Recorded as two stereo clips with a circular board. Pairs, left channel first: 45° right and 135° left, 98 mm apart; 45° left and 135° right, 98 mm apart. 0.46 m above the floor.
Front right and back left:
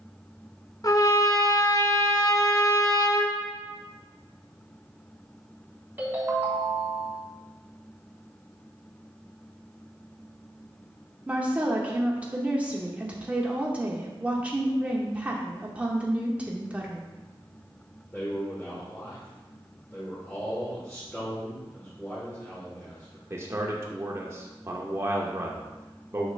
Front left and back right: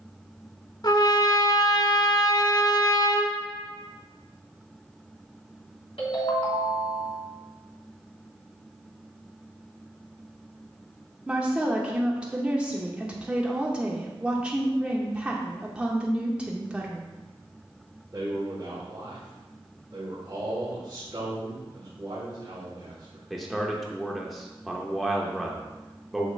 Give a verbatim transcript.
Marcella came up to the nursery and played all day, watching the rain patter upon the new tin gutter. They were without life. They were all of stone as white as alabaster. They started toward us on a wild run, but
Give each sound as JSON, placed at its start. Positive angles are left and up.
{"t": 0.8, "sound": "a trumpet", "azimuth_deg": 5, "distance_m": 0.9}
{"t": 6.0, "sound": "a ringtone", "azimuth_deg": 70, "distance_m": 3.0}
{"t": 11.3, "sound": "a woman speaking", "azimuth_deg": 175, "distance_m": 0.8}
{"t": 18.1, "sound": "a man speaking", "azimuth_deg": -105, "distance_m": 1.8}
{"t": 23.3, "sound": "a man speaking", "azimuth_deg": 135, "distance_m": 0.7}